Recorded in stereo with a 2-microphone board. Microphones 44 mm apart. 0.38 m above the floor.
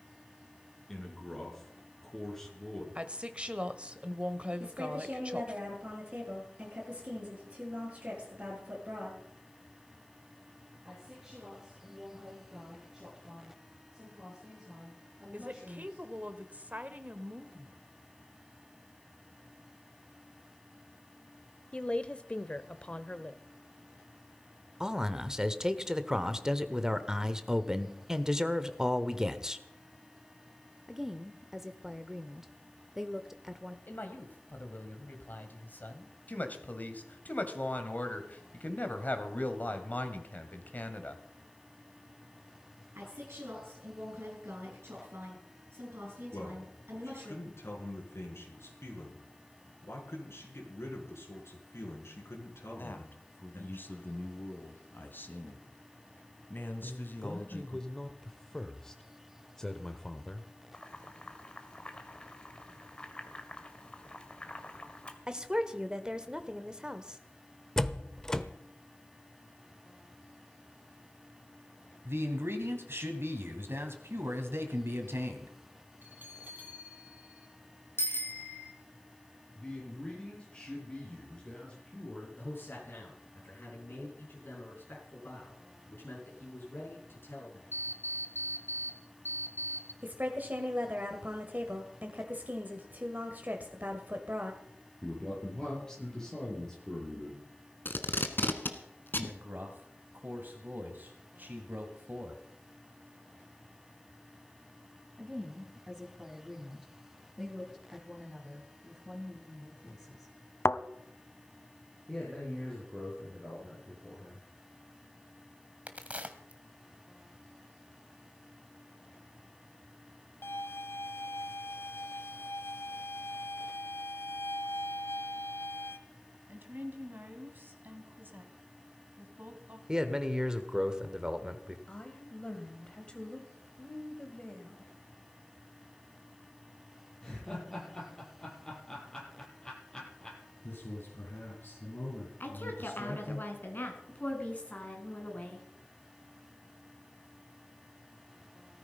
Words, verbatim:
in a gruff, coarse wood. Add six shallots and one clove of garlic chopped. Spread the leather out upon the table and cut the skins into two long strips about a foot broad. Add six shallots and one clove of garlic chopped fine, some parsley and thyme, and Is mushrooms. It capable of exciting a movement? He laid his finger upon her lip. All on us as takes to the cross does it with our eyes open and deserves all we gets. Again, as if by agreement, they looked at one. In my youth, Father William replied to his son. Too much police, too much law and order. You can never have a real live mining camp in Canada. Add six shallots and one clove of garlic chopped fine, some parsley and thyme, and a mushroom. She couldn't tell him the things she was feeling. Why couldn't she get rid of the sorts of feelings she couldn't tell him? For the use of the new world, I sing. Man's physiology was not the first, said my father. I swear to you that there's nothing in this house. The ingredients should be used as pure as they can be obtained. The ingredients should be used as pure. The host sat down after having made each of them a respectful bow, which meant that he was ready to tell them. He spread the chamois leather out upon the table and cut the skins into two long strips about a foot broad. He would not relapse into silence for a minute. In a gruff, coarse voice, she broke forth. Again, as if by agreement, they looked at one another with wondering in their faces. He had many years of growth and development before him. He had many years of growth and development. I have learned how to look through the veil. This was perhaps the moment. I can't go out otherwise than that. The poor beast sighed and went away.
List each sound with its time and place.
0.9 s a man speaking: 10° left (ahead or behind), 5 m
3.0 s a woman speaking: 25° right (ahead or behind), 1.3 m
4.6 s a woman speaking: 30° right (ahead or behind), 9.5 m
10.8 s a woman speaking: 10° right (ahead or behind), 6.5 m
15.3 s a woman speaking: 35° right (ahead or behind), 1.2 m
21.7 s a woman speaking: 25° left (ahead or behind), 1.0 m
24.8 s a man speaking: 15° right (ahead or behind), 1.0 m
30.9 s a woman speaking: 10° right (ahead or behind), 0.8 m
33.9 s a man speaking: 45° left (ahead or behind), 2.5 m
36.3 s a woman speaking: 40° left (ahead or behind), 2 m
43.0 s a woman speaking: 60° right (ahead or behind), 5.5 m
46.3 s a man speaking: 75° left (ahead or behind), 6 m
52.8 s a man speaking: 50° left (ahead or behind), 2.5 m
56.8 s a man speaking: 10° left (ahead or behind), 1.0 m
60.7 s boiling: 25° left (ahead or behind), 1.8 m
65.3 s a woman speaking: 15° right (ahead or behind), 1.3 m
67.8 s a door slam: 10° left (ahead or behind), 0.8 m
72.0 s a man speaking: 65° right (ahead or behind), 2.5 m
76.0 s a bell: 45° right (ahead or behind), 9.5 m
78.0 s a bicycle bell: 60° left (ahead or behind), 3 m
79.5 s a man speaking: 25° left (ahead or behind), 6.5 m
82.4 s a man speaking: 55° left (ahead or behind), 5.5 m
87.7 s an alarm clock: 55° left (ahead or behind), 1.5 m
90.0 s a woman speaking: 40° right (ahead or behind), 1.7 m
95.0 s a man speaking: 15° left (ahead or behind), 7.5 m
97.8 s tape being pulled: 50° left (ahead or behind), 1.5 m
99.2 s a man speaking: 45° right (ahead or behind), 1.9 m
105.2 s a woman speaking: 10° right (ahead or behind), 3 m
110.7 s a thud: 75° left (ahead or behind), 0.7 m
112.1 s a man speaking: 15° left (ahead or behind), 6 m
115.9 s a crack: 30° right (ahead or behind), 1.4 m
120.4 s a violin: 65° left (ahead or behind), 0.7 m
126.5 s a woman speaking: 50° right (ahead or behind), 2.5 m
129.9 s a man speaking: 15° right (ahead or behind), 1.5 m
131.9 s a woman speaking: 25° left (ahead or behind), 2.5 m
137.2 s laughter: 20° left (ahead or behind), 9.5 m
140.6 s a man speaking: 55° left (ahead or behind), 4.5 m
142.4 s a woman speaking: 50° left (ahead or behind), 3.5 m
144.1 s a woman speaking: 30° left (ahead or behind), 4.5 m